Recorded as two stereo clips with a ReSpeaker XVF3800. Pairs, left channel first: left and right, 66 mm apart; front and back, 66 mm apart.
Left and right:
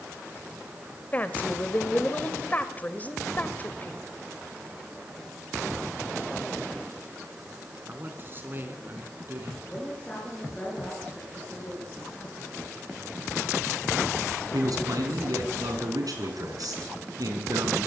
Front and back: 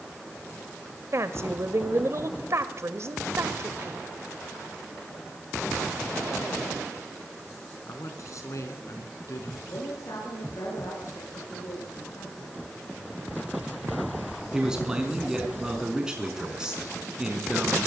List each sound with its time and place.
1.1 s a woman speaking: 150° left, 2.0 m
7.9 s a man speaking: 35° right, 4 m
9.7 s a woman speaking: 15° left, 8 m
14.5 s a man speaking: 105° right, 5.5 m